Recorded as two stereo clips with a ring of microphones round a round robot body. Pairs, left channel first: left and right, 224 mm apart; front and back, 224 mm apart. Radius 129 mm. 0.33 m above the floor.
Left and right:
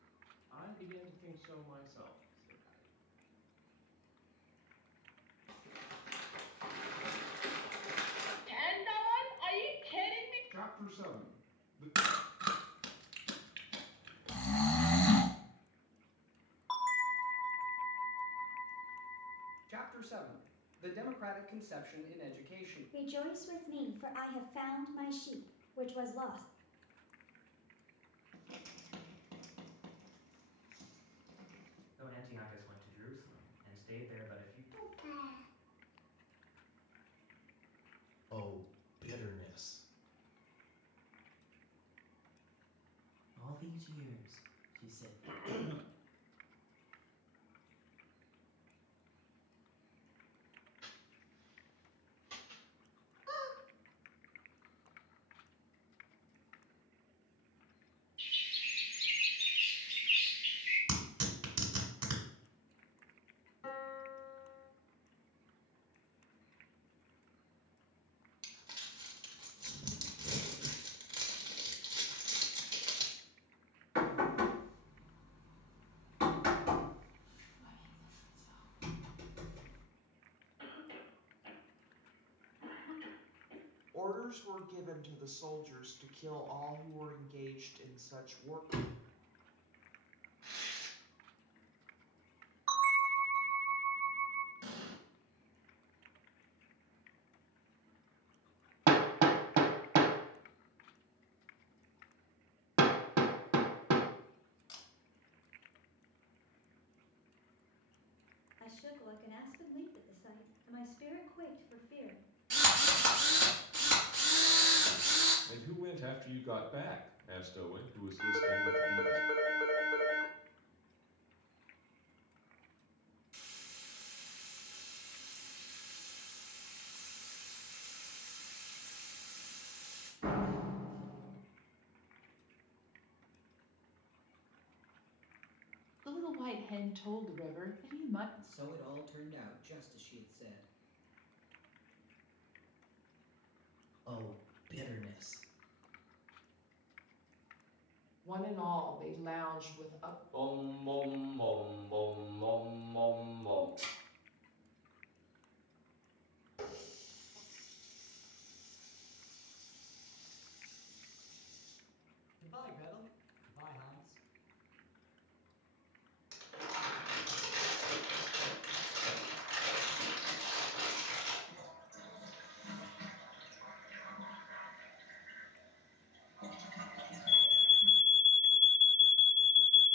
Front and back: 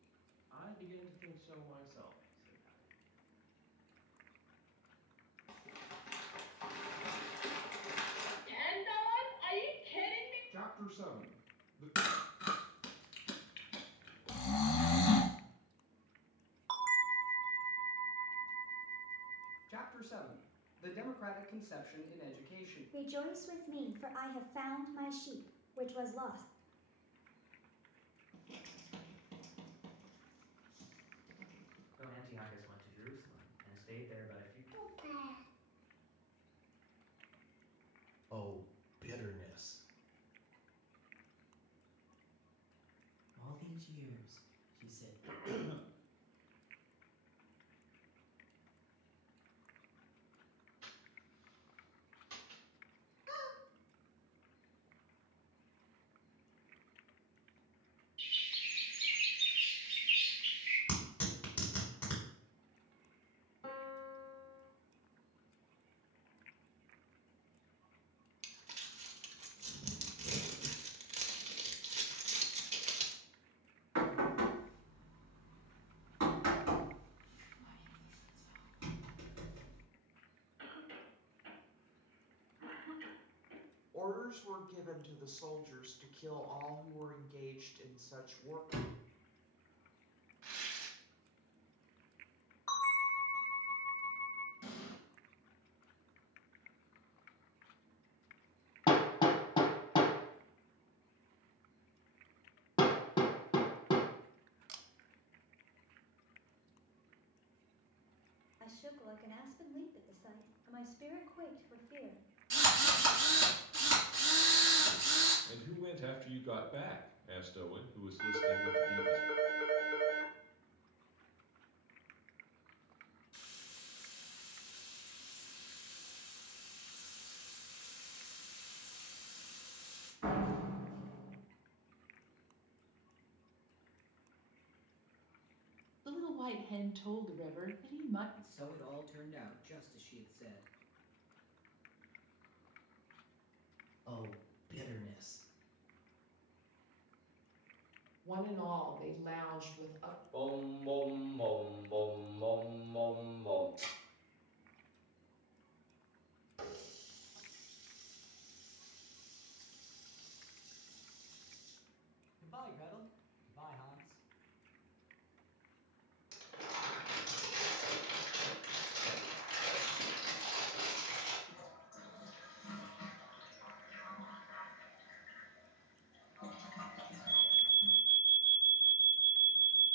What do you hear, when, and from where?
0.5 s a woman speaking: 150° right, 2 m; by 2.9 s 75° right, 1.5 m
5.5 s a rattle: 50° right, 1.8 m
8.5 s a shout: 15° right, 1.0 m
10.5 s a man speaking: 115° right, 1.4 m
11.9 s chewing: 45° right, 0.9 m
14.3 s snoring: 5° left, 0.6 m
16.7 s a bell: straight behind, 0.5 m
19.7 s a man speaking: 70° right, 1.3 m
22.9 s a woman speaking: 120° left, 1.0 m
28.3 s writing: 110° right, 1.1 m
32.0 s a man speaking: 105° right, 1.7 m
34.7 s a child speaking: 130° left, 1.0 m
38.3 s a man speaking: 115° left, 1.3 m
43.4 s a man speaking: 150° right, 3 m
45.2 s a cough: 120° right, 0.9 m
50.8 s footsteps: 140° right, 2.5 m; by 52.6 s 150° right, 3.5 m
53.3 s a squeak: 125° right, 2.5 m
58.2 s a bird: 135° right, 2.5 m
60.9 s tearing paper: 85° right, 1.4 m
63.6 s a piano: 70° left, 0.9 m
68.4 s crumpling: 145° right, 0.7 m
74.0 s knocking: 140° right, 2.5 m
80.6 s a cough: 160° right, 2.0 m
83.9 s a woman speaking: 100° right, 1.0 m
88.7 s a door slam: 140° right, 1.4 m
90.4 s tearing paper: 145° right, 0.6 m
92.7 s a bell: 75° right, 1.1 m
94.6 s an explosion: 55° right, 0.9 m
98.9 s hammering: 70° right, 0.7 m
104.7 s a camera shutter: 165° left, 0.7 m
108.6 s a woman speaking: 115° left, 1.2 m
112.5 s a drill: 135° right, 2 m
115.5 s a man speaking: 145° right, 1.0 m
118.2 s a phone ringing: 155° right, 1.4 m
123.3 s frying: 60° right, 1.0 m
130.2 s a door slam: 140° right, 1.9 m
136.1 s a woman speaking: 160° right, 0.8 m
138.3 s a man speaking: 35° right, 1.4 m
144.1 s a man speaking: 75° right, 1.4 m
148.2 s a woman speaking: 170° right, 1.6 m
150.3 s singing: 100° right, 1.9 m
153.8 s a thud: 125° right, 2.0 m
156.6 s a running tap: 175° left, 1.5 m
162.4 s a man speaking: 80° left, 1.3 m
166.3 s crumpling: 115° right, 2.5 m
171.5 s a toilet flushing: 40° right, 0.7 m
177.3 s an alarm: 125° left, 0.7 m